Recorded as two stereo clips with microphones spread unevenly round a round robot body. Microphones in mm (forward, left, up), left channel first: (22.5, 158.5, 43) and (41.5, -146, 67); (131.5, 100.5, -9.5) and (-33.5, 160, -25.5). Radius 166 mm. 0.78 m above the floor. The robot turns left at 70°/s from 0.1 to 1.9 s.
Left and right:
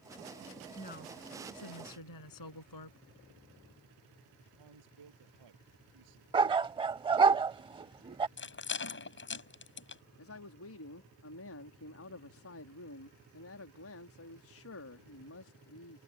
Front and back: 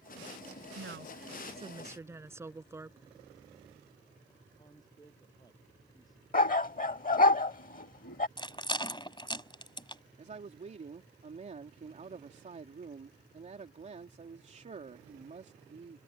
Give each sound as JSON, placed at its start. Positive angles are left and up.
{"t": 0.8, "sound": "a woman speaking", "azimuth_deg": 165}
{"t": 4.6, "sound": "a man speaking", "azimuth_deg": -100}
{"t": 6.3, "sound": "a dog barking", "azimuth_deg": -20}
{"t": 8.4, "sound": "a rattle", "azimuth_deg": 40}
{"t": 10.2, "sound": "a man speaking", "azimuth_deg": 125}